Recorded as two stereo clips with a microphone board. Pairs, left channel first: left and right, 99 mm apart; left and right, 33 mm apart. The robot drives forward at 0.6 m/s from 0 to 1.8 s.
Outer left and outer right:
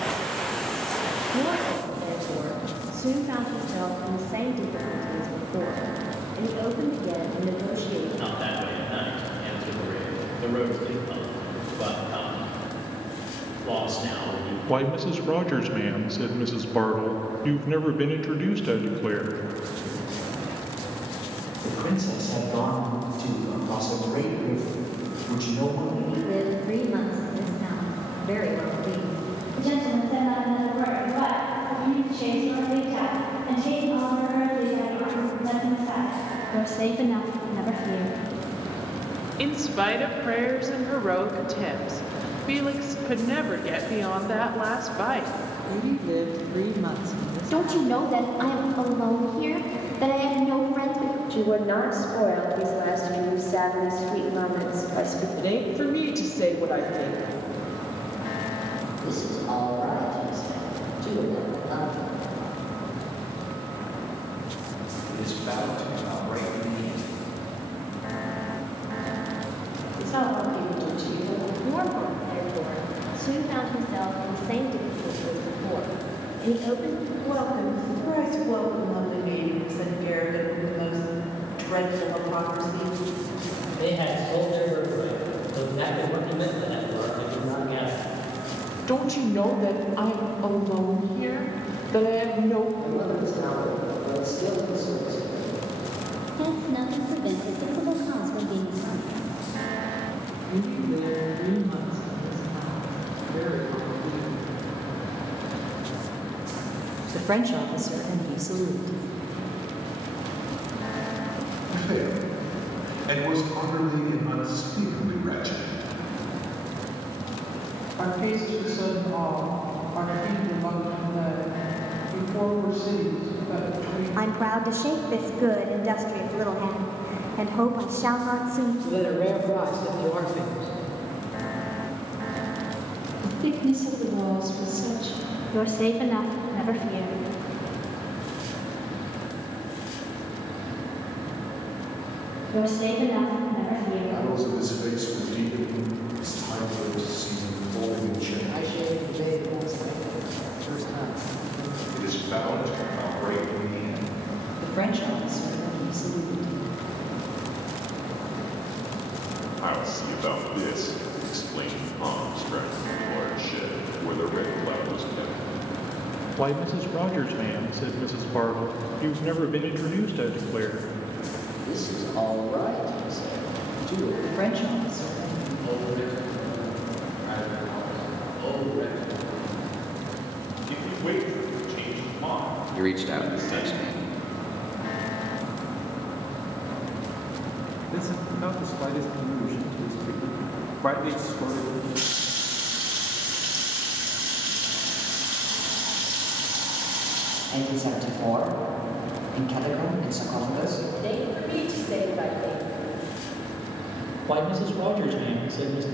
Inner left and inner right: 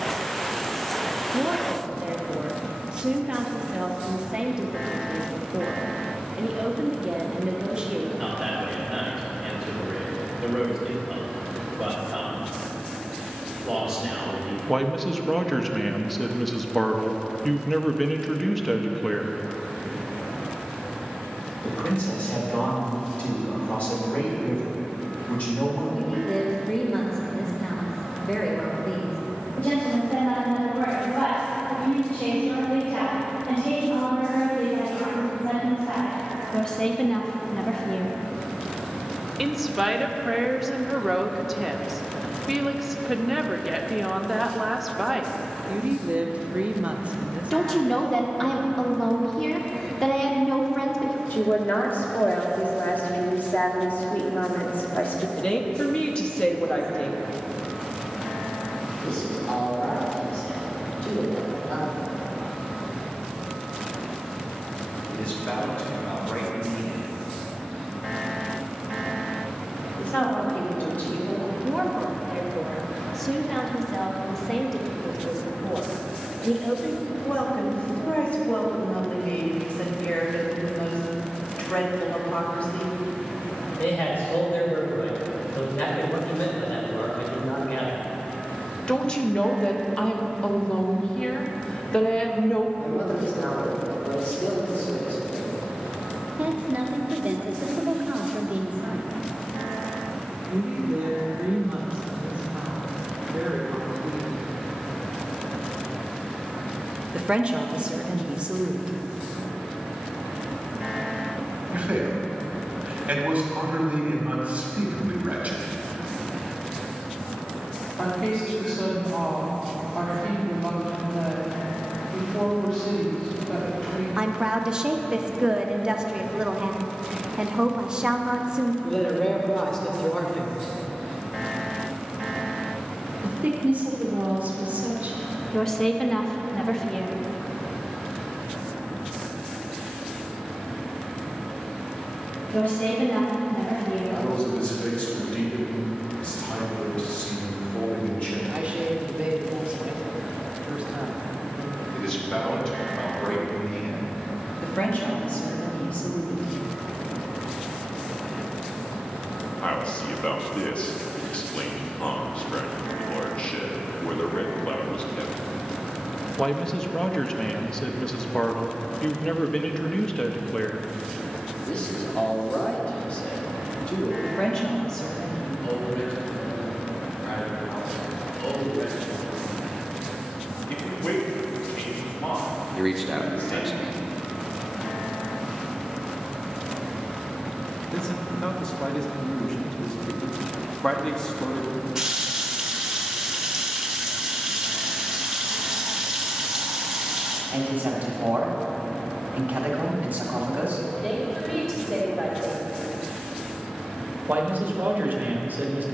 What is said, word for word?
Moreover, therefore, soon found himself in the same difficulty as before, and he opened again and negotiated. Not that way at night, answered the raven. The roads get public. Well, come. Lost now, will you? Why, Missus Rogers, ma'am, said Missus Bartle. You've never been introduced, I declare. The princess had gone to across a great river, which no one... We lived three months in this palace, very well pleased. The gentleman said not another word of advice, but we used to chase directly down, and taking all of her earthly guidance and set them aside. You're safe enough, never fear. In spite of prayers and heroic attempts, Felix could never get beyond that last fight. Beauty lived three months in this. Don't you know that I am alone here? That I have no friends but you? She would not spoil these last few sadly sweet moments by speaking. It ain't for me to say what I think. This is all right, he said. Two of them love. It is about to break me. It's not all people to achieve. Morford, therefore, soon found himself in the same difficulty as before, and he opened. Welcome, thrice welcome, lovely maid, said Bearded with the most dreadful hypocrisy. They had sold their birthright, so exactly what you meant by that remark I did not gather. Don't you know that I'm alone here? That I have no... My mother is now old, but still considers it. Yes, nothing prevented this little house from being sunk. We lived three months in this palace, very well pleased. The French officer and he saluted. I failed, and was utterly and unspeakably wretched. Our faces were so tall, our feet were bumped and lead. Before we were cities, but between... I'm proud to shake this good, industrious little hand, and hope I shall not soon... Let a rare fly slip through our fingers. The thickness of the walls was such... You're safe enough, never fear. You're safe enough, never fear. Battles of his face were deepening, his tight lips seemed coiling and changing. I shaved the baby once first time. It is bound to come right in the end. The French officer, he saluted. I'll see about this, explained Tom, striking the large shed where the Red Cloud was kept. Why, Missus Rogers, ma'am, said Missus Bartle. You've never been introduced, I declare. This is all right, he said. To the French officer. Oh, if we wait for the change of mind. He reached out and touched me. Vincent, without the slightest allusion to his treatment, quietly exploded. eighteen seventy-four. In Calico, in sarcophagus. It ain't for me to say what I think. Why, Missus Rogers, ma'am, said Missus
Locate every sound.
1.3 s a woman speaking: 25° right (ahead or behind), 0.7 m
8.2 s a man speaking: centre (ahead or behind), 2.5 m
14.7 s a man speaking: 5° left (ahead or behind), 0.6 m
21.6 s a man speaking: 50° left (ahead or behind), 2.5 m
25.9 s a woman speaking: 15° left (ahead or behind), 1.0 m
29.6 s a woman speaking: 75° left (ahead or behind), 3 m
36.5 s a woman speaking: 25° left (ahead or behind), 0.5 m
39.4 s a woman speaking: 5° right (ahead or behind), 0.5 m
45.7 s a woman speaking: 40° right (ahead or behind), 0.6 m
47.5 s a woman speaking: 20° left (ahead or behind), 0.7 m
51.3 s a woman speaking: 65° left (ahead or behind), 1.2 m
55.4 s a woman speaking: 30° left (ahead or behind), 0.7 m
59.0 s a man speaking: 40° left (ahead or behind), 2.5 m
65.1 s a man speaking: 40° left (ahead or behind), 1.5 m
70.0 s a woman speaking: 60° left (ahead or behind), 2 m
71.6 s a woman speaking: 10° left (ahead or behind), 1.0 m
77.0 s a woman speaking: 45° left (ahead or behind), 1.6 m
83.8 s a man speaking: 70° left (ahead or behind), 2.5 m
88.9 s a woman speaking: 30° left (ahead or behind), 0.8 m
92.8 s a man speaking: 65° left (ahead or behind), 2.5 m
96.4 s a woman speaking: 55° right (ahead or behind), 1.1 m
100.5 s a woman speaking: 45° right (ahead or behind), 1.3 m
107.1 s a woman speaking: 30° right (ahead or behind), 0.6 m
111.7 s a man speaking: 45° right (ahead or behind), 1.4 m
118.0 s a woman speaking: 30° left (ahead or behind), 2.5 m
124.2 s a woman speaking: 25° right (ahead or behind), 0.5 m
128.8 s a man speaking: 15° left (ahead or behind), 0.7 m
133.2 s a woman speaking: 55° right (ahead or behind), 1.2 m
135.5 s a woman speaking: 20° left (ahead or behind), 0.7 m
142.5 s a woman speaking: 60° left (ahead or behind), 1.8 m
144.1 s a man speaking: 40° left (ahead or behind), 2.5 m
148.5 s a man speaking: 35° right (ahead or behind), 1.0 m
151.9 s a man speaking: 25° left (ahead or behind), 1.8 m
154.6 s a woman speaking: 50° left (ahead or behind), 1.6 m
159.6 s a man speaking: 40° left (ahead or behind), 0.8 m
166.4 s a man speaking: 20° left (ahead or behind), 0.6 m
171.6 s a man speaking: 35° left (ahead or behind), 1.0 m
174.2 s a woman speaking: 40° left (ahead or behind), 1.0 m
175.6 s a man speaking: 65° left (ahead or behind), 2.5 m
180.7 s a man speaking: 65° left (ahead or behind), 1.6 m
182.8 s a man speaking: centre (ahead or behind), 0.6 m
187.9 s a man speaking: 20° left (ahead or behind), 0.8 m
191.9 s a running tap: 15° right (ahead or behind), 1.4 m
197.5 s a man speaking: 60° right (ahead or behind), 1.3 m
201.0 s a woman speaking: 10° left (ahead or behind), 2.5 m
204.3 s a man speaking: 65° right (ahead or behind), 1.3 m